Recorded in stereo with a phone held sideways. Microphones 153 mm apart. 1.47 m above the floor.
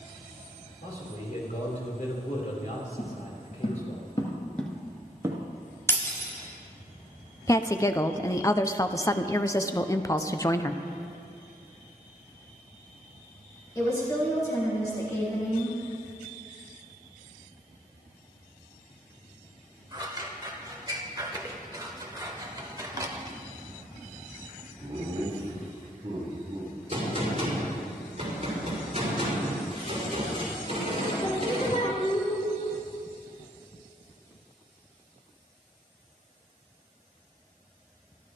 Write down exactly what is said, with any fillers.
Possibly he had gone to a bit of wood on the opposite side of the cave's wall. Patsy giggled, and the others felt a sudden irresistible impulse to join her. It was filial tenderness that gave the name.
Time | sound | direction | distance
0.8 | a man speaking | 60° left (ahead or behind) | 4.5 m
3.0 | footsteps | 45° left (ahead or behind) | 2.5 m
5.9 | breaking glass | 15° left (ahead or behind) | 2.5 m
7.5 | a woman speaking | 20° left (ahead or behind) | 0.5 m
13.8 | a woman speaking | 20° left (ahead or behind) | 2.5 m
19.9 | scissors | 25° right (ahead or behind) | 1.4 m
24.8 | laughter | 50° right (ahead or behind) | 4.5 m
26.9 | a gunshot | 40° right (ahead or behind) | 5.5 m
31.1 | singing | 45° left (ahead or behind) | 2.5 m